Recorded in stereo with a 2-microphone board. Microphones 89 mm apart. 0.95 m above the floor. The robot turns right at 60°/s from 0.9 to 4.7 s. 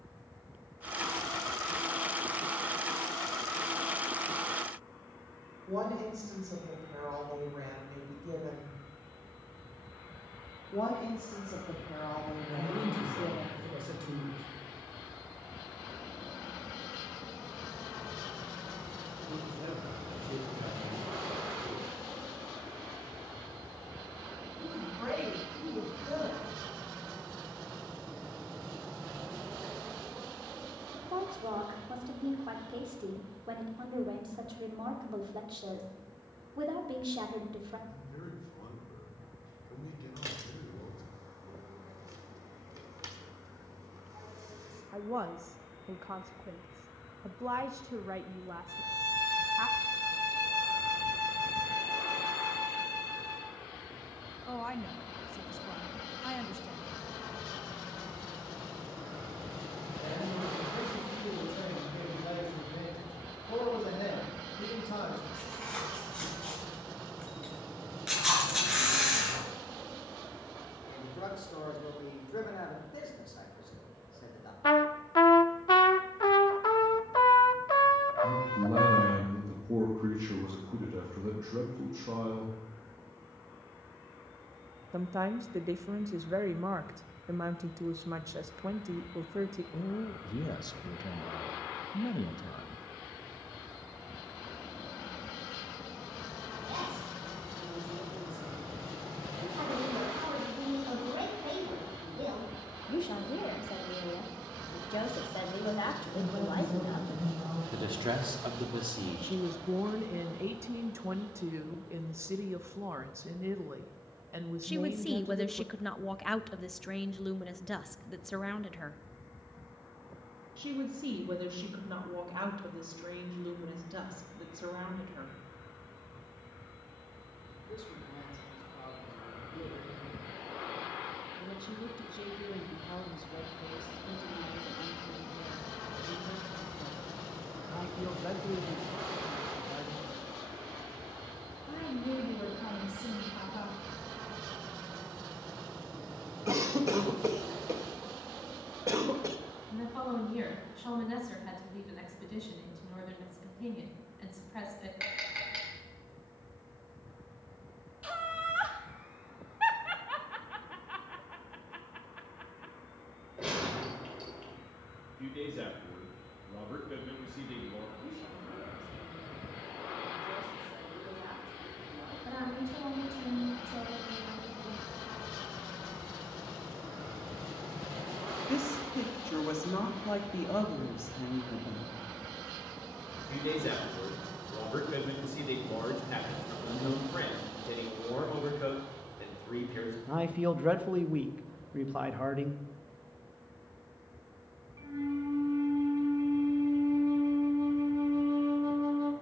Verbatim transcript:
One instance of the peril they ran may be given. One instance of the peril they ran may be given. He was brave. He was good. Quartz rock must have been quite tasty when it underwent such remarkable flexures without being shattered into fragments. Very fun, but and we get on very well together. I was, in consequence, obliged to write you last night. Oh, I know, said the squire. I understand it. Then, with the increasing speed of the train gave his legs the advantage. Fuller was ahead, beating time as... And drugstores will be driven out of business, I presume, said the doctor. I'm glad that the poor creature was acquitted after that dreadful trial. Sometimes the difference is very marked, amounting to as much as twenty or thirty... Oh, yes, Lieutenant. Many a time. Yes, he enjoyed listening. You have it in your power to do me a great favor if you will. You shall hear, said Amelia. If Joseph said he was actually polite enough. The distress of the besieged. She was born in eighteen twenty-two in the city of Florence in Italy. And was she would see whether she could not walk out of the strange luminous dusk that surrounded her. She would see whether she could not walk out of the strange luminous dusk that surrounded her. Chris would glance at these problems and reveal their hidden meaning. And when she looked at Xavier and beheld his red face, squinting eyes, and unkempt hair, her anger was doubled. I feel dreadfully weak, replied Darby. I knew you were coming soon, Papa. In the following year, Shalmaneser had to lead an expedition into northern Mesopotamia and suppress a... A few days afterward, Robert Goodman received a large... You shall hear, said Amelia. If Joseph said he was actually polite... But Aunt Rachel only turned trouble around again. This picture was not like the others hanging about. A few days afterward, Robert Goodman received a large package from an unknown friend containing a warm overcoat and three pairs of... I feel dreadfully weak, replied Harding.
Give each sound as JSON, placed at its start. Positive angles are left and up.
{"t": 5.7, "sound": "a woman speaking", "side_deg": -45, "distance_m": 3.5}
{"t": 10.7, "sound": "a woman speaking", "side_deg": 55, "distance_m": 1.9}
{"t": 12.5, "sound": "a man speaking", "side_deg": -80, "distance_m": 4.0}
{"t": 19.3, "sound": "a man speaking", "side_deg": -75, "distance_m": 2.0}
{"t": 24.6, "sound": "a woman speaking", "side_deg": -5, "distance_m": 5.0}
{"t": 30.9, "sound": "a woman speaking", "side_deg": -65, "distance_m": 2.0}
{"t": 37.9, "sound": "a man speaking", "side_deg": 60, "distance_m": 2.5}
{"t": 40.2, "sound": "dishes clattering", "side_deg": -45, "distance_m": 1.7}
{"t": 44.9, "sound": "a woman speaking", "side_deg": -35, "distance_m": 0.6}
{"t": 48.7, "sound": "a violin", "side_deg": -40, "distance_m": 1.5}
{"t": 54.5, "sound": "a woman speaking", "side_deg": 5, "distance_m": 0.7}
{"t": 60.0, "sound": "a man speaking", "side_deg": 80, "distance_m": 5.0}
{"t": 65.3, "sound": "tearing paper", "side_deg": 15, "distance_m": 4.0}
{"t": 68.1, "sound": "a camera shutter", "side_deg": -5, "distance_m": 4.0}
{"t": 70.8, "sound": "a man speaking", "side_deg": 70, "distance_m": 3.0}
{"t": 74.6, "sound": "a trumpet", "side_deg": 55, "distance_m": 0.6}
{"t": 78.2, "sound": "a man speaking", "side_deg": -45, "distance_m": 1.7}
{"t": 84.9, "sound": "a woman speaking", "side_deg": -35, "distance_m": 0.7}
{"t": 89.7, "sound": "a man speaking", "side_deg": 50, "distance_m": 0.7}
{"t": 96.7, "sound": "a woman speaking", "side_deg": -85, "distance_m": 6.5}
{"t": 102.9, "sound": "a woman speaking", "side_deg": 60, "distance_m": 1.7}
{"t": 106.1, "sound": "a woman speaking", "side_deg": -20, "distance_m": 4.0}
{"t": 107.7, "sound": "a man speaking", "side_deg": -70, "distance_m": 1.6}
{"t": 109.2, "sound": "a woman speaking", "side_deg": -30, "distance_m": 0.9}
{"t": 114.6, "sound": "a woman speaking", "side_deg": 5, "distance_m": 0.6}
{"t": 120.6, "sound": "a woman speaking", "side_deg": -60, "distance_m": 2.0}
{"t": 127.5, "sound": "a man speaking", "side_deg": 75, "distance_m": 3.5}
{"t": 131.4, "sound": "a woman speaking", "side_deg": 60, "distance_m": 1.2}
{"t": 137.7, "sound": "a man speaking", "side_deg": 10, "distance_m": 1.1}
{"t": 141.7, "sound": "a woman speaking", "side_deg": 50, "distance_m": 2.0}
{"t": 146.5, "sound": "a cough", "side_deg": -40, "distance_m": 1.5}
{"t": 149.7, "sound": "a woman speaking", "side_deg": 5, "distance_m": 5.5}
{"t": 155.0, "sound": "tapping", "side_deg": -10, "distance_m": 4.5}
{"t": 158.0, "sound": "laughter", "side_deg": -15, "distance_m": 1.5}
{"t": 163.4, "sound": "a gunshot", "side_deg": -10, "distance_m": 3.5}
{"t": 165.2, "sound": "a man speaking", "side_deg": -10, "distance_m": 1.8}
{"t": 168.0, "sound": "a woman speaking", "side_deg": -60, "distance_m": 7.0}
{"t": 172.2, "sound": "a woman speaking", "side_deg": -30, "distance_m": 5.5}
{"t": 178.5, "sound": "a woman speaking", "side_deg": 30, "distance_m": 1.7}
{"t": 183.3, "sound": "a man speaking", "side_deg": 30, "distance_m": 3.0}
{"t": 190.1, "sound": "a man speaking", "side_deg": -15, "distance_m": 0.9}
{"t": 194.8, "sound": "a flute", "side_deg": -45, "distance_m": 1.2}